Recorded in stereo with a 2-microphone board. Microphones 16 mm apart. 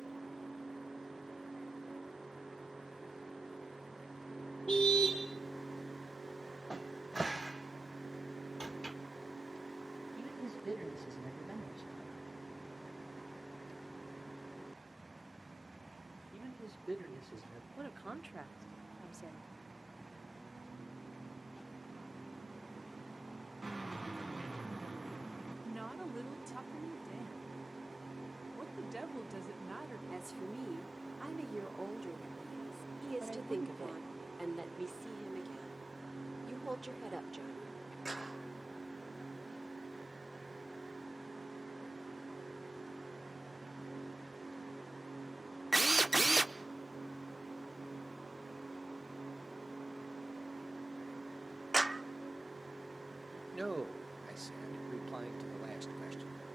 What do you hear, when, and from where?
4.7 s a car horn: 40° left (ahead or behind), 5 m
6.7 s a cupboard door: 55° left (ahead or behind), 0.5 m
10.2 s a man speaking: 45° right (ahead or behind), 4 m
16.3 s a man speaking: 5° right (ahead or behind), 1.8 m
17.8 s a woman speaking: 5° left (ahead or behind), 0.6 m
23.6 s a drill: 60° right (ahead or behind), 5 m
25.6 s a woman speaking: 20° right (ahead or behind), 0.7 m
30.1 s a woman speaking: 25° right (ahead or behind), 1.3 m
33.0 s a woman speaking: 35° right (ahead or behind), 1.4 m
38.0 s a clap: 20° left (ahead or behind), 6.5 m
45.7 s a drill: 15° right (ahead or behind), 0.7 m
51.7 s a clap: 40° left (ahead or behind), 0.6 m
53.5 s a man speaking: centre (ahead or behind), 0.8 m